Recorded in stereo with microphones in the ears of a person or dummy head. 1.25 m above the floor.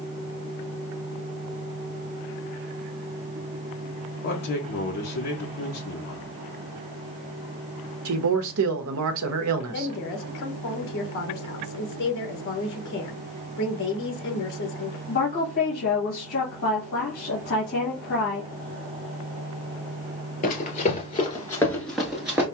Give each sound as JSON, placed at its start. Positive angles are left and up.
{"t": 4.2, "sound": "a man speaking", "side_deg": 45, "distance_m": 1.1}
{"t": 8.1, "sound": "a man speaking", "side_deg": -80, "distance_m": 0.9}
{"t": 9.7, "sound": "a woman speaking", "side_deg": 60, "distance_m": 1.4}
{"t": 15.1, "sound": "a woman speaking", "side_deg": 65, "distance_m": 2.0}
{"t": 20.4, "sound": "running footsteps", "side_deg": 45, "distance_m": 1.7}